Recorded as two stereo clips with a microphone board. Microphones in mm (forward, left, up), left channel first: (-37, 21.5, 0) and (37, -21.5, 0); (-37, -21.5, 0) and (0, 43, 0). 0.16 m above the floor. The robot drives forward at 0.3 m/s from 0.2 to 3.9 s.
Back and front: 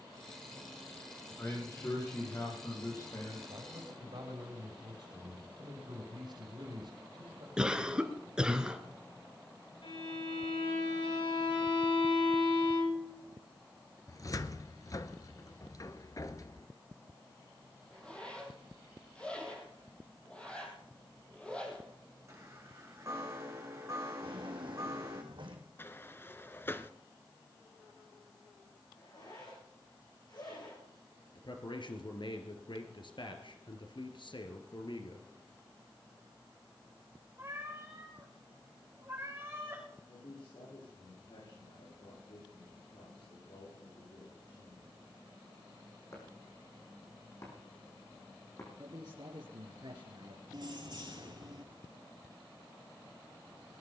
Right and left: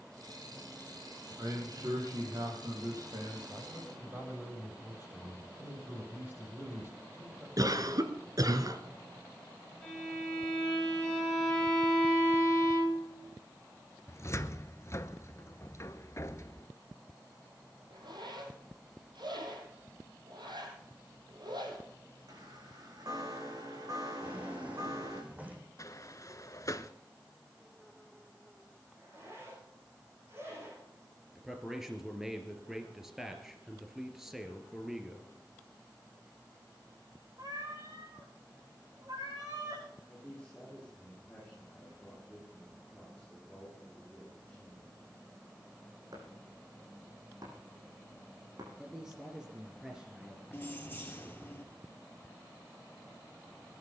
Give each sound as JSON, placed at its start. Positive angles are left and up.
{"t": 1.4, "sound": "a man speaking", "azimuth_deg": 95, "distance_m": 7.0}
{"t": 3.5, "sound": "a man speaking", "azimuth_deg": 0, "distance_m": 5.5}
{"t": 7.6, "sound": "a cough", "azimuth_deg": 50, "distance_m": 1.9}
{"t": 9.8, "sound": "a violin", "azimuth_deg": 155, "distance_m": 10.0}
{"t": 14.1, "sound": "a cupboard door", "azimuth_deg": -165, "distance_m": 0.8}
{"t": 17.9, "sound": "a zipper", "azimuth_deg": 70, "distance_m": 4.5}
{"t": 22.3, "sound": "a chime", "azimuth_deg": 25, "distance_m": 6.0}
{"t": 24.2, "sound": "a drawer", "azimuth_deg": -10, "distance_m": 2.5}
{"t": 25.8, "sound": "a sliding door", "azimuth_deg": -150, "distance_m": 0.9}
{"t": 29.0, "sound": "a zipper", "azimuth_deg": 120, "distance_m": 9.5}
{"t": 31.4, "sound": "a man speaking", "azimuth_deg": 145, "distance_m": 2.5}
{"t": 37.4, "sound": "a cat meowing", "azimuth_deg": 35, "distance_m": 7.0}
{"t": 40.1, "sound": "a man speaking", "azimuth_deg": 165, "distance_m": 10.0}
{"t": 46.1, "sound": "chopping", "azimuth_deg": 90, "distance_m": 6.0}
{"t": 48.8, "sound": "a man speaking", "azimuth_deg": -20, "distance_m": 2.5}
{"t": 50.5, "sound": "keys jangling", "azimuth_deg": -60, "distance_m": 2.0}